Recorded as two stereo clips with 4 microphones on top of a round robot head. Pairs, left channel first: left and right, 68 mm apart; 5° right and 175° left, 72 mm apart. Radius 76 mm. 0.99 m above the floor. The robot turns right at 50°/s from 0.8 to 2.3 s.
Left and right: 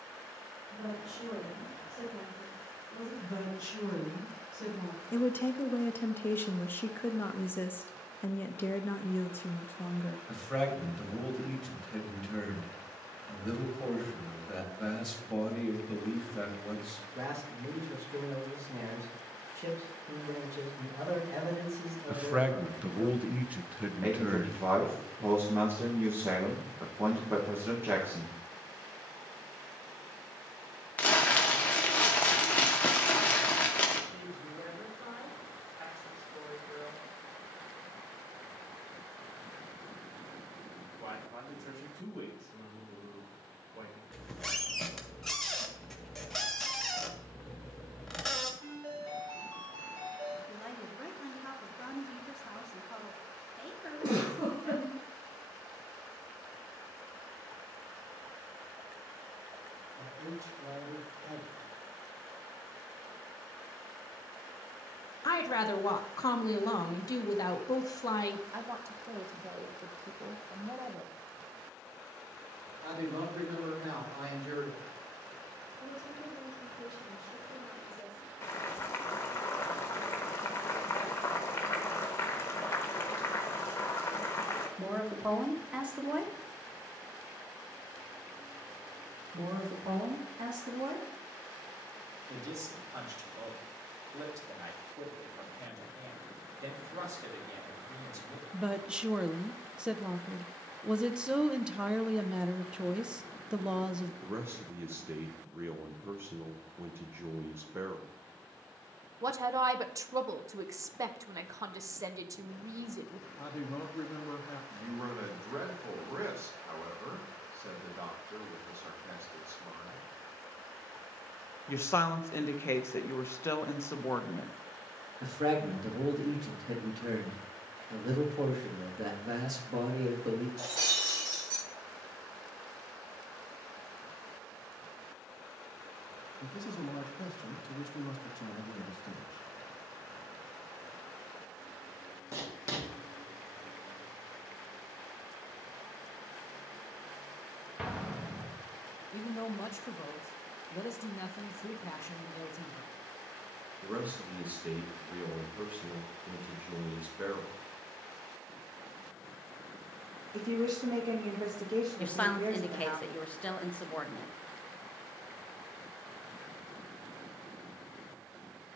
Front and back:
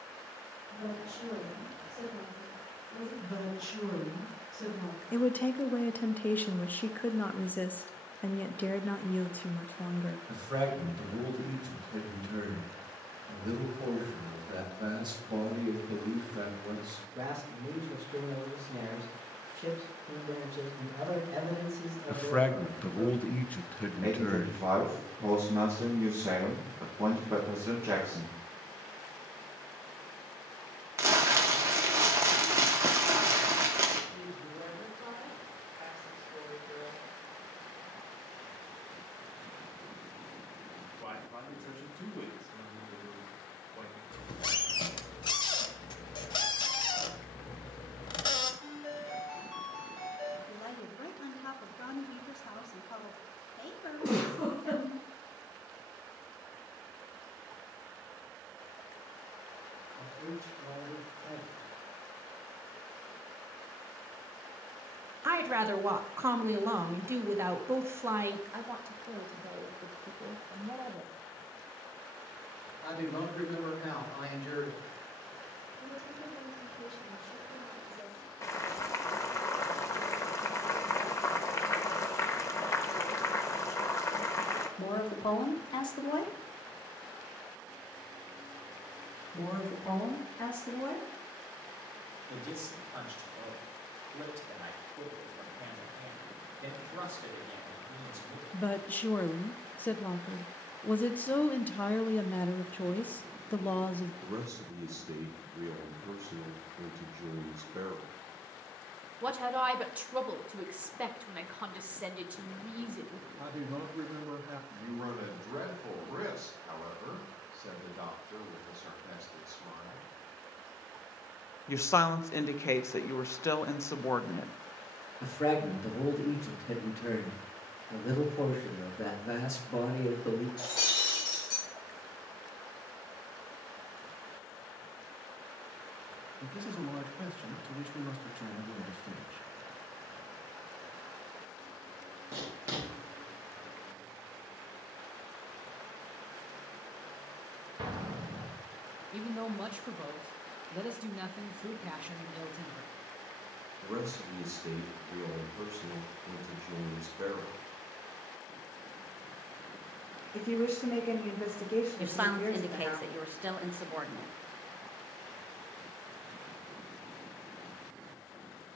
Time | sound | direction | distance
0.7 | a woman speaking | 170° right | 4 m
3.2 | a woman speaking | 100° right | 4.5 m
5.1 | a woman speaking | 50° left | 0.7 m
10.3 | a man speaking | 175° right | 2 m
17.1 | a man speaking | 130° right | 2 m
22.1 | a man speaking | 50° right | 0.8 m
24.0 | a man speaking | 140° right | 1.3 m
31.0 | crumpling | 145° left | 0.5 m
34.1 | a woman speaking | 130° right | 2.5 m
41.0 | a man speaking | 65° right | 5 m
44.1 | a squeak | 5° left | 0.6 m
48.6 | a ringtone | 105° right | 3.5 m
50.5 | a woman speaking | 5° right | 0.9 m
54.0 | a giggle | 105° right | 4 m
60.0 | a man speaking | 130° right | 1.4 m
65.2 | a woman speaking | 120° left | 0.6 m
68.5 | a woman speaking | 130° right | 1.2 m
72.8 | a man speaking | 55° right | 2.5 m
75.8 | a woman speaking | 95° right | 3 m
78.4 | boiling | 40° left | 1.0 m
84.8 | a woman speaking | 15° right | 0.9 m
89.3 | a woman speaking | 75° right | 1.7 m
92.3 | a man speaking | 125° right | 2.5 m
98.5 | a woman speaking | 30° right | 0.5 m
104.2 | a man speaking | 140° right | 0.7 m
109.2 | a woman speaking | 115° right | 0.7 m
113.4 | a man speaking | 140° left | 0.8 m
114.7 | a man speaking | 140° right | 2.0 m
121.7 | a woman speaking | 40° left | 0.6 m
125.2 | a man speaking | 60° right | 1.3 m
130.6 | breaking glass | 50° right | 3 m
136.4 | a man speaking | 100° left | 1.1 m
142.3 | writing | 130° right | 2 m
147.8 | an explosion | 165° right | 1.0 m
149.1 | a man speaking | 110° left | 0.6 m
153.8 | a man speaking | 150° right | 1.3 m
160.3 | a woman speaking | 70° right | 1.4 m
162.0 | a woman speaking | 140° left | 0.8 m